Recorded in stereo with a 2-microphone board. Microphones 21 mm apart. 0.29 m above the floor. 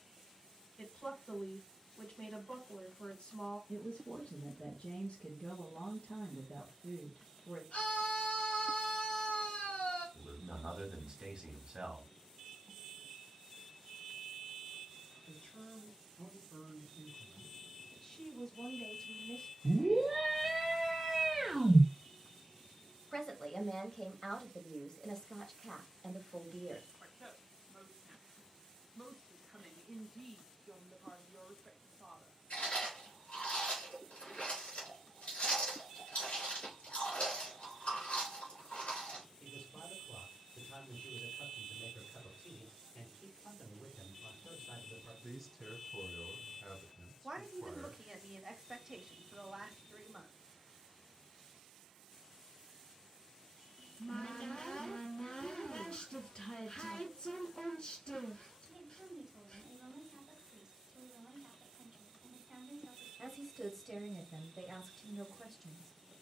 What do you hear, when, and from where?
0.8 s a woman speaking: 55° left (ahead or behind), 2.5 m
3.7 s a woman speaking: 60° left (ahead or behind), 4 m
7.7 s a scream: 70° left (ahead or behind), 3 m
10.2 s a man speaking: 45° right (ahead or behind), 1.3 m
15.3 s a man speaking: 70° left (ahead or behind), 3.5 m
17.9 s a woman speaking: 30° left (ahead or behind), 1.5 m
19.6 s a scream: 5° right (ahead or behind), 2 m
23.1 s a woman speaking: 35° left (ahead or behind), 1.2 m
27.0 s a woman speaking: 10° left (ahead or behind), 1.4 m
32.5 s chewing: 75° left (ahead or behind), 4 m
39.4 s a man speaking: 75° left (ahead or behind), 4 m
45.2 s a man speaking: 10° left (ahead or behind), 1.4 m
47.2 s a woman speaking: 25° right (ahead or behind), 1.0 m
53.8 s a cupboard door: 50° left (ahead or behind), 1.4 m
58.7 s a woman speaking: 25° right (ahead or behind), 2 m
63.2 s a woman speaking: 15° left (ahead or behind), 1.5 m